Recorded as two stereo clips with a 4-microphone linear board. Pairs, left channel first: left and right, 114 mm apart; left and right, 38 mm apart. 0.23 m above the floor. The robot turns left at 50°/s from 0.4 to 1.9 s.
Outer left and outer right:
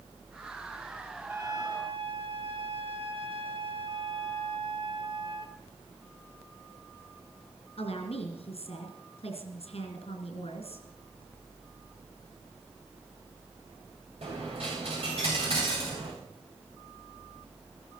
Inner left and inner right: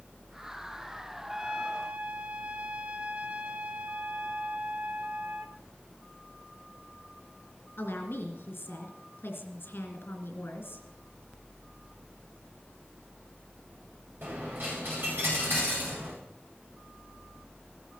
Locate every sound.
1.3 s a trumpet: 20° right, 1.3 m; by 5.6 s 50° right, 1.3 m
7.8 s a woman speaking: 65° left (ahead or behind), 3 m
14.2 s a dropped coin: 55° right (ahead or behind), 10 m